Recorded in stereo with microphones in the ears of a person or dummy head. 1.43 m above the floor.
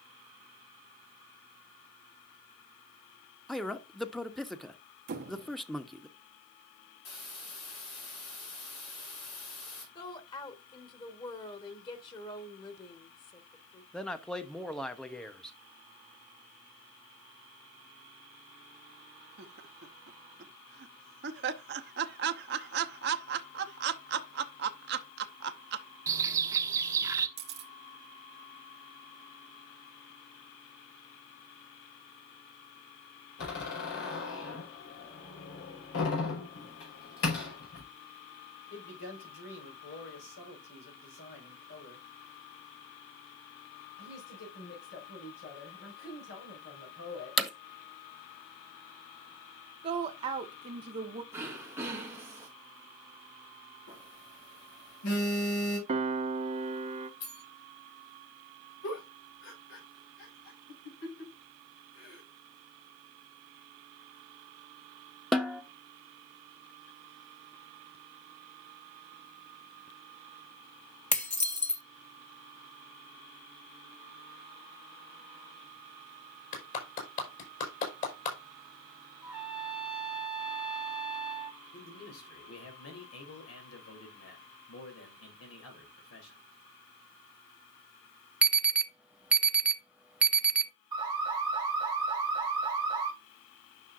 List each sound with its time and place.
3.5 s a man speaking: centre (ahead or behind), 1.0 m
5.1 s a squeak: 55° right (ahead or behind), 1.2 m
7.0 s a hiss: 80° left, 3.5 m
9.9 s a woman speaking: 25° left (ahead or behind), 1.9 m
13.9 s a man speaking: 5° left (ahead or behind), 0.9 m
19.4 s laughter: 60° right (ahead or behind), 0.8 m
26.1 s a bird: 15° right (ahead or behind), 1.3 m
27.4 s a camera shutter: 35° right (ahead or behind), 1.3 m
33.4 s a door slam: 85° left, 5 m
38.7 s a man speaking: 75° left (ahead or behind), 5 m
44.0 s a woman speaking: 80° left, 5 m
47.4 s hammering: centre (ahead or behind), 1.3 m
49.8 s a woman speaking: 35° right (ahead or behind), 1.0 m
51.3 s throat clearing: 15° right (ahead or behind), 1.6 m
53.9 s a phone buzzing: 80° left, 7 m
55.9 s a piano: 40° right (ahead or behind), 0.6 m
57.2 s a bell: 60° left (ahead or behind), 6 m
58.8 s a giggle: 80° left, 5.5 m
65.3 s a snare drum: centre (ahead or behind), 1.0 m
71.1 s dishes clattering: 5° left (ahead or behind), 0.9 m
76.5 s a clap: 50° left (ahead or behind), 4.5 m
79.2 s a trumpet: 5° right (ahead or behind), 0.8 m
81.7 s a man speaking: 85° left, 3.5 m
88.4 s an alarm: 10° right (ahead or behind), 0.6 m
90.9 s an alarm: 20° right (ahead or behind), 1.9 m